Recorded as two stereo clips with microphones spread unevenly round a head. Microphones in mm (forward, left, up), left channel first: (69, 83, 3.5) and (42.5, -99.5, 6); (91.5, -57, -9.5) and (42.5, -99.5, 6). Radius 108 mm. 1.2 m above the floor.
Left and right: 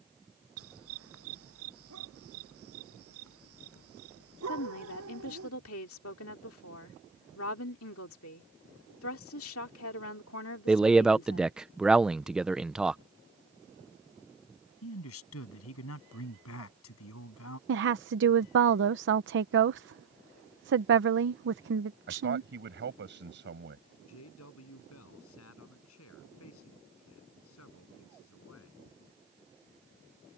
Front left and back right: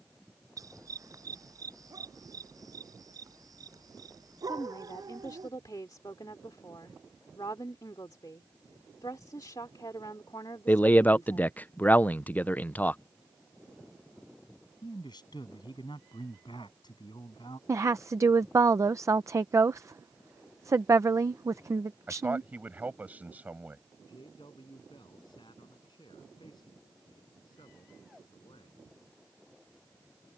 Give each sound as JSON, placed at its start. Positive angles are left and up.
{"t": 0.6, "sound": "a dog barking", "azimuth_deg": -115}
{"t": 4.5, "sound": "a woman speaking", "azimuth_deg": 110}
{"t": 10.7, "sound": "a man speaking", "azimuth_deg": -10}
{"t": 14.8, "sound": "a man speaking", "azimuth_deg": 100}
{"t": 17.7, "sound": "a woman speaking", "azimuth_deg": -90}
{"t": 22.1, "sound": "a man speaking", "azimuth_deg": -75}
{"t": 24.1, "sound": "a man speaking", "azimuth_deg": 100}